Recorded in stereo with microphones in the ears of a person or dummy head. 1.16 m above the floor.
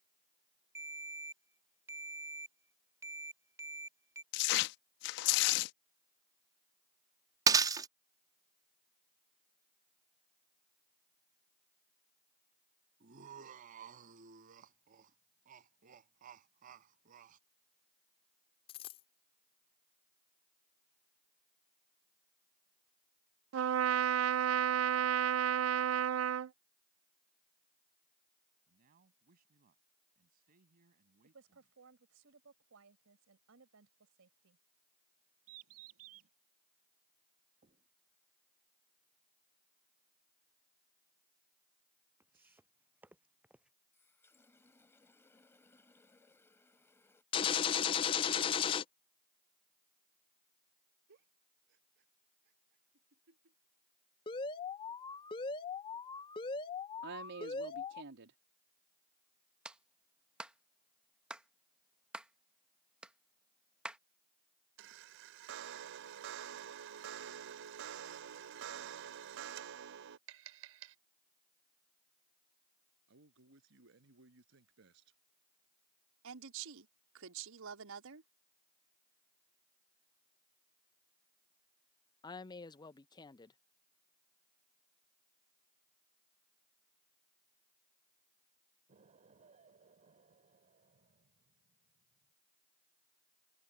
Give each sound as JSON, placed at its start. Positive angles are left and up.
{"t": 0.8, "sound": "a ringtone", "side_deg": -15}
{"t": 4.3, "sound": "tearing paper", "side_deg": 70}
{"t": 7.5, "sound": "breaking glass", "side_deg": -20}
{"t": 13.0, "sound": "laughter", "side_deg": -50}
{"t": 18.7, "sound": "a dropped coin", "side_deg": 30}
{"t": 23.5, "sound": "a trumpet", "side_deg": -80}
{"t": 28.7, "sound": "a man speaking", "side_deg": -45}
{"t": 31.2, "sound": "a woman speaking", "side_deg": -85}
{"t": 35.5, "sound": "a bird", "side_deg": -85}
{"t": 37.6, "sound": "a thud", "side_deg": -35}
{"t": 42.2, "sound": "footsteps", "side_deg": -15}
{"t": 43.9, "sound": "a running tap", "side_deg": 15}
{"t": 47.3, "sound": "a gunshot", "side_deg": 30}
{"t": 51.1, "sound": "a giggle", "side_deg": -60}
{"t": 54.3, "sound": "an alarm", "side_deg": 30}
{"t": 57.0, "sound": "a woman speaking", "side_deg": -65}
{"t": 59.6, "sound": "a clap", "side_deg": -5}
{"t": 64.8, "sound": "a chime", "side_deg": -70}
{"t": 70.3, "sound": "tapping", "side_deg": -85}
{"t": 73.1, "sound": "a man speaking", "side_deg": -70}
{"t": 76.2, "sound": "a woman speaking", "side_deg": -80}
{"t": 82.2, "sound": "a woman speaking", "side_deg": 20}
{"t": 88.9, "sound": "an explosion", "side_deg": -40}